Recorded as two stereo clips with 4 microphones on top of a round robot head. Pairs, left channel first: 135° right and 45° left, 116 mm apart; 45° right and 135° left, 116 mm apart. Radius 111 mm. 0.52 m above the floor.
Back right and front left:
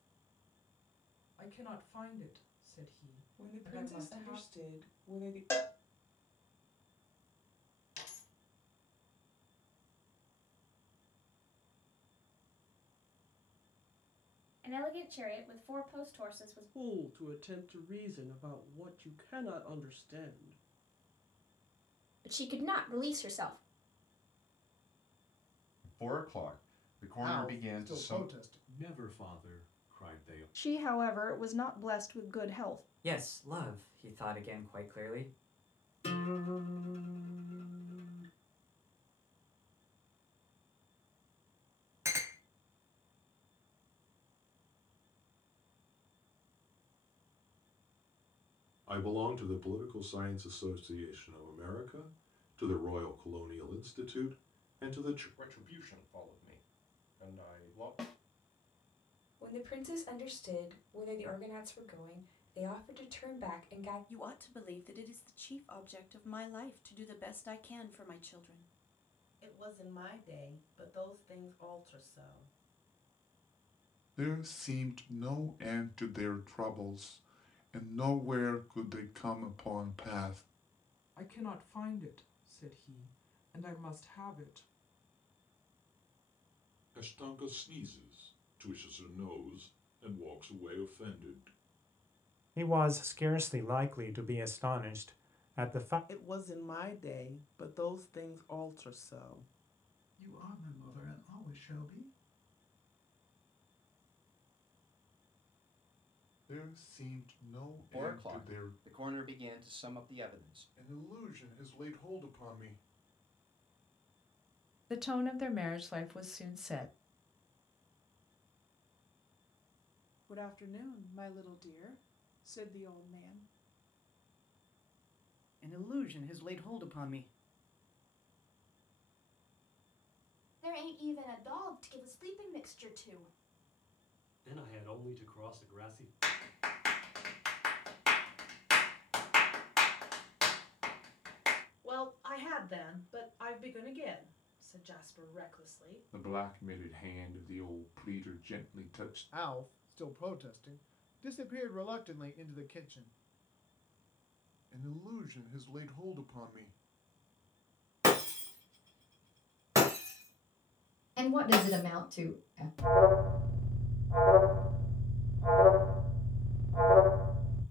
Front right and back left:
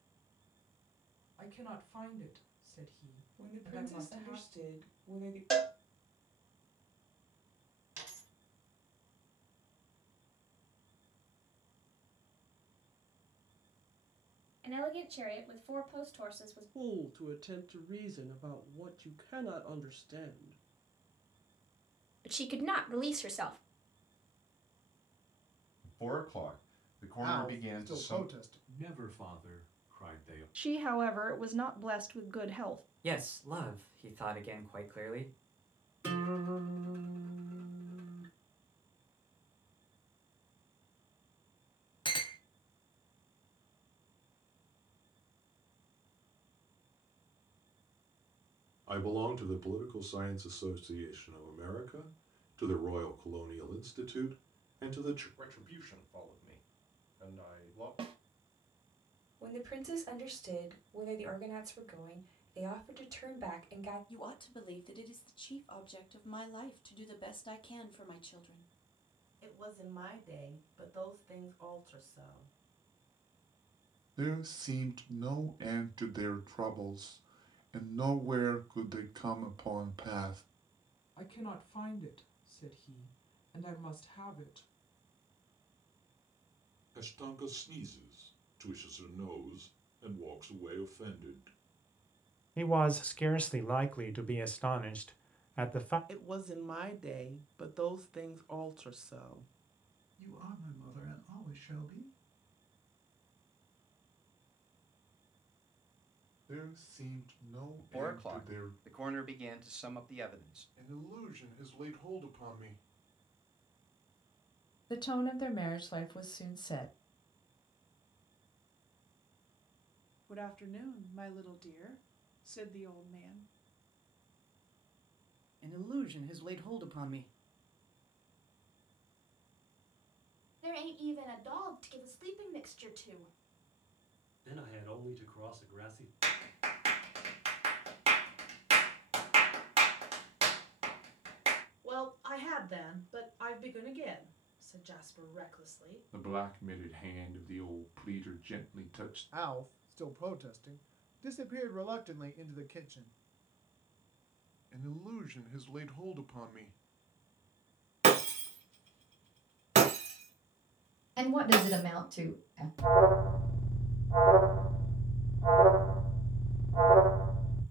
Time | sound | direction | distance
1.4 | a woman speaking | 160° right | 2 m
3.4 | a woman speaking | 145° left | 1.8 m
5.5 | a cowbell | 125° right | 1.1 m
8.0 | a dropped coin | 150° right | 1.9 m
14.6 | a woman speaking | 115° left | 1.4 m
16.8 | a woman speaking | 105° left | 0.7 m
22.2 | a woman speaking | 55° left | 1.0 m
25.8 | a man speaking | 90° right | 1.4 m
27.2 | a man speaking | 95° left | 1.5 m
28.7 | a man speaking | 150° right | 2 m
30.6 | a woman speaking | 155° right | 0.7 m
33.0 | a man speaking | 80° left | 1.1 m
36.0 | a guitar | 150° right | 2 m
42.0 | a clink | 15° right | 0.7 m
48.9 | a man speaking | 100° left | 1.3 m
55.4 | a man speaking | 165° right | 2 m
58.0 | a snare drum | 135° left | 0.8 m
59.4 | a woman speaking | 170° right | 2 m
64.1 | a woman speaking | 65° right | 1.0 m
69.4 | a woman speaking | 155° right | 2 m
74.2 | a man speaking | 130° left | 1.1 m
81.2 | a woman speaking | 75° right | 1.4 m
87.0 | a man speaking | 105° left | 1.4 m
92.6 | a man speaking | 15° left | 0.7 m
96.1 | a woman speaking | 150° right | 0.7 m
100.2 | a man speaking | 160° right | 2 m
106.5 | a man speaking | 170° right | 2 m
107.8 | a man speaking | 55° left | 0.9 m
110.8 | a man speaking | 155° left | 1.9 m
114.9 | a woman speaking | 40° right | 0.8 m
120.3 | a woman speaking | 120° right | 1.2 m
125.6 | a man speaking | 150° left | 0.8 m
130.6 | a woman speaking | 155° left | 2 m
134.4 | a man speaking | 140° left | 2 m
136.2 | a clap | 140° left | 1.5 m
141.8 | a woman speaking | 140° left | 1.7 m
146.1 | a man speaking | 160° right | 1.0 m
149.3 | a man speaking | 165° left | 0.6 m
154.7 | a man speaking | 60° left | 0.7 m
158.0 | breaking glass | 110° left | 0.9 m
161.2 | a woman speaking | 175° right | 1.9 m
162.8 | an alarm | 130° left | 1.6 m